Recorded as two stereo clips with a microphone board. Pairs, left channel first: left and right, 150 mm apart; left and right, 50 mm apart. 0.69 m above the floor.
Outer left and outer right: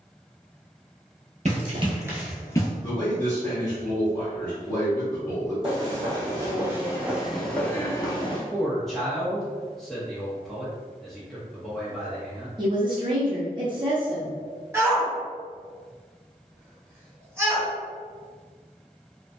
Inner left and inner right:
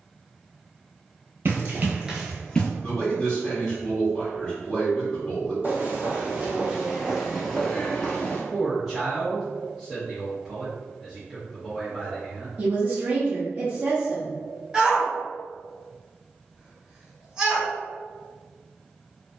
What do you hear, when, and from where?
1.4 s running footsteps: 55° right (ahead or behind), 1.0 m; by 2.7 s 30° left (ahead or behind), 0.8 m
2.8 s a man speaking: 20° left (ahead or behind), 1.1 m
5.6 s footsteps: 35° right (ahead or behind), 1.4 m; by 8.4 s 35° left (ahead or behind), 0.9 m
8.5 s a man speaking: centre (ahead or behind), 0.6 m
12.6 s a woman speaking: 30° right (ahead or behind), 0.8 m
14.7 s a shout: 20° right (ahead or behind), 1.1 m